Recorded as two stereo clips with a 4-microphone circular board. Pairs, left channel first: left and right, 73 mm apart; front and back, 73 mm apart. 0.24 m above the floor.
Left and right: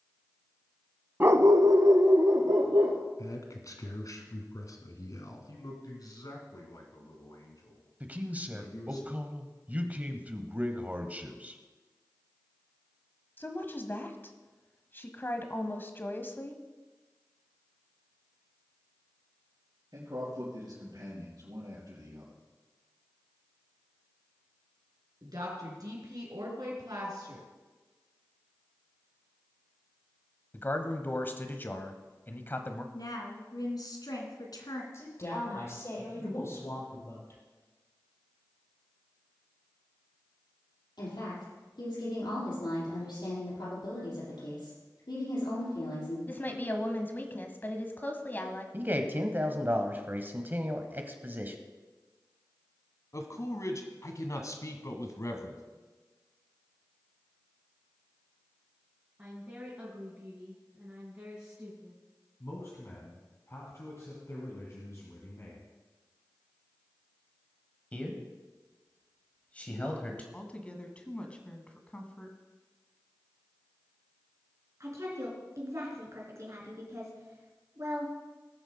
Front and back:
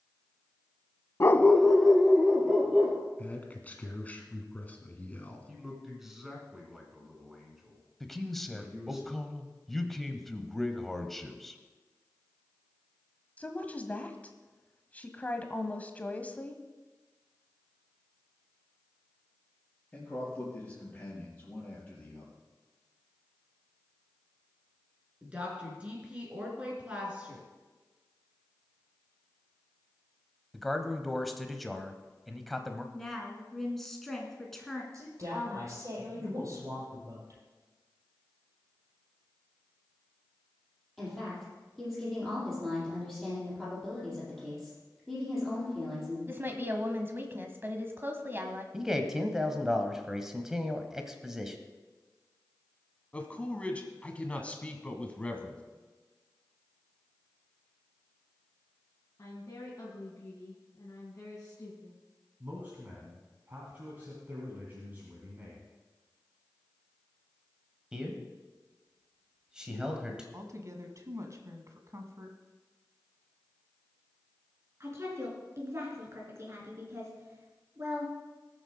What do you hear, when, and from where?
1.2 s a dog barking: 35° right, 0.5 m; by 3.0 s 105° right, 3 m
3.2 s a man speaking: 65° left, 1.8 m
5.5 s a man speaking: 95° left, 2.5 m
8.0 s a man speaking: 80° right, 1.0 m
13.4 s a woman speaking: 55° left, 1.2 m
19.9 s a man speaking: 65° right, 5 m
25.2 s a woman speaking: 105° right, 4 m
30.5 s a man speaking: 90° left, 1.0 m
32.9 s a woman speaking: 85° left, 2.5 m
34.9 s a woman speaking: 140° left, 6.5 m
41.0 s a woman speaking: 90° left, 6.5 m
46.3 s a woman speaking: 140° left, 1.4 m
48.7 s a man speaking: 100° right, 1.1 m
53.1 s a man speaking: 70° left, 1.7 m
59.2 s a woman speaking: 35° right, 2.5 m
62.4 s a man speaking: 125° left, 2.5 m
67.9 s a man speaking: 120° left, 1.7 m
70.3 s a woman speaking: 160° left, 1.6 m
74.8 s a woman speaking: 130° right, 3.5 m